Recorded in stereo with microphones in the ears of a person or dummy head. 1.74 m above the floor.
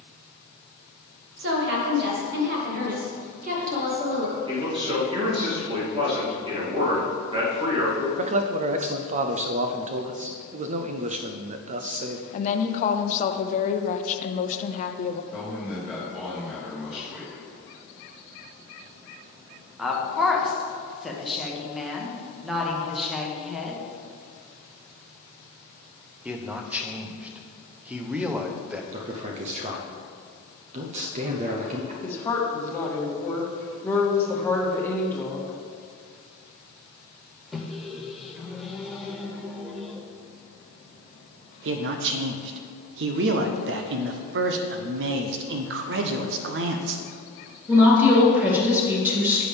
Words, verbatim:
So, half in jest and half in earnest, Capitola soliloquized. He looked so irresistibly pleasant, in a word, that Freer... Recollect what our excellent father so often told us. It was no Englishman that thus said. And then he called himself a very wretch and most unhappy of all. Tell him that that bond matter must wait. Of course, said the Shaggy Man, nodding his shaggy head. He had not changed. He realized that. Doctor Frank is trying. Don't stand there like an... His heart was not in war, nor was the heart of any dog. He had not changed. He realized that in the first amazed, incredulous glance. Will not the old prejudice be too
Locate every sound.
1.4 s a woman speaking: 70° right (ahead or behind), 1.8 m; by 4.4 s 40° right (ahead or behind), 3 m
4.5 s a man speaking: 25° right (ahead or behind), 2.5 m
8.2 s a man speaking: 35° right (ahead or behind), 0.5 m
12.3 s a woman speaking: 40° left (ahead or behind), 0.8 m
15.3 s a man speaking: 5° right (ahead or behind), 2.5 m
19.8 s a woman speaking: centre (ahead or behind), 1.3 m
26.2 s a man speaking: 10° right (ahead or behind), 0.7 m
28.9 s a man speaking: 40° right (ahead or behind), 0.7 m
32.0 s a woman speaking: 10° left (ahead or behind), 1.6 m
37.5 s a microwave: centre (ahead or behind), 0.5 m
41.6 s a man speaking: 65° right (ahead or behind), 0.8 m
47.7 s a woman speaking: 10° right (ahead or behind), 2.5 m